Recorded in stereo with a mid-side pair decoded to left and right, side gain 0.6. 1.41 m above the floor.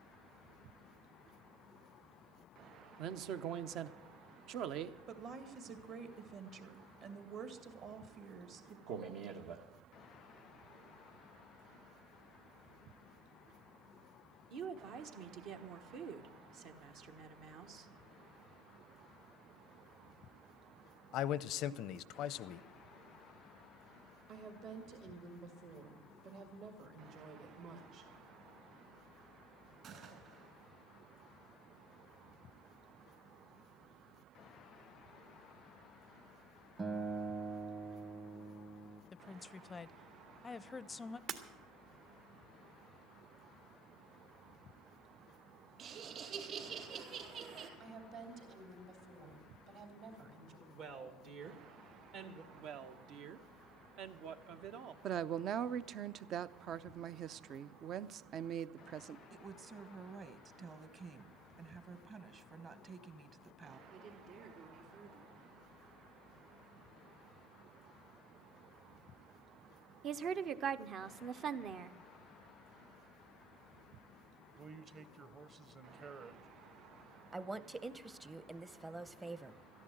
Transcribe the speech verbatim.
Then Sir Gawain said, "Surely..." "But life is a great adventure, and the worst of all fears..." Come mierda. "You advised me to get more food," said Master Meadowmouse. "I went to symphonies twice a week." "I have been to England before, but have never enjoyed it much." The prince replied, "I have heard so much..." "I have been to England before, but have never enjoyed..." "Well, dear, and well, dear, and what of it all?" "But I will now return to that part of my history whence I made the present..." "It would serve her right to tell the king, and have her punished for not taking me to the palace." "I didn't dare go any further." "He has heard of your garden house and the fun there." "Will you take your horses and carriage?" "I want to interest you in this fellow's favor."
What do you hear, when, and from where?
3.0 s a man speaking: 60° right, 0.8 m
5.1 s a woman speaking: 55° right, 2 m
8.9 s a man speaking: 70° right, 1.1 m
14.5 s a woman speaking: 65° right, 1.4 m
21.1 s a man speaking: 65° left, 0.6 m
24.3 s a woman speaking: 60° right, 2 m
29.8 s a gunshot: 50° right, 4 m
36.8 s a guitar: 30° right, 1.1 m
39.1 s a woman speaking: 25° left, 0.5 m
41.3 s breaking glass: 65° right, 1.6 m
45.8 s laughter: 45° right, 4 m
47.8 s a woman speaking: 60° right, 3.5 m
50.7 s a woman speaking: 65° right, 2 m
52.5 s a woman speaking: 70° right, 1.0 m
55.0 s a woman speaking: 50° right, 0.5 m
59.3 s a woman speaking: 35° right, 1.3 m
63.9 s a woman speaking: 50° right, 3.5 m
70.0 s a woman speaking: 50° right, 0.8 m
74.6 s a man speaking: 40° right, 1.2 m
77.3 s a woman speaking: 15° right, 0.8 m